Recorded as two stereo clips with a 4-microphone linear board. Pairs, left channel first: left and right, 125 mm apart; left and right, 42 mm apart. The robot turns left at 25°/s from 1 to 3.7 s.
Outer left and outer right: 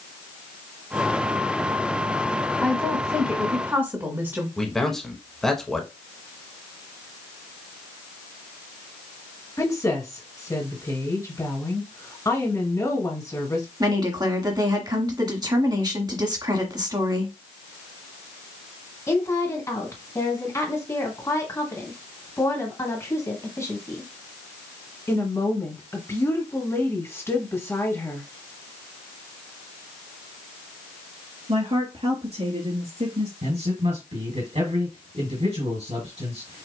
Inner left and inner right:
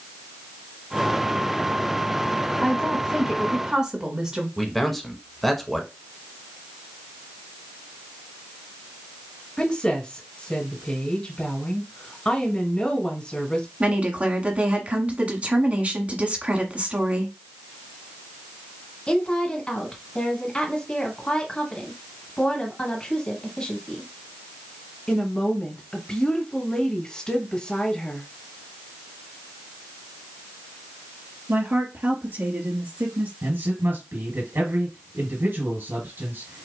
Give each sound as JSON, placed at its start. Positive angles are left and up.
{"t": 2.6, "sound": "a woman speaking", "side_deg": -10, "distance_m": 1.3}
{"t": 4.6, "sound": "a man speaking", "side_deg": 5, "distance_m": 1.2}
{"t": 9.6, "sound": "a woman speaking", "side_deg": 25, "distance_m": 1.6}
{"t": 13.8, "sound": "a woman speaking", "side_deg": -30, "distance_m": 1.3}
{"t": 19.1, "sound": "a woman speaking", "side_deg": 25, "distance_m": 1.6}
{"t": 25.1, "sound": "a woman speaking", "side_deg": 20, "distance_m": 1.5}
{"t": 31.5, "sound": "a woman speaking", "side_deg": -55, "distance_m": 2.5}
{"t": 33.4, "sound": "a man speaking", "side_deg": -60, "distance_m": 3.0}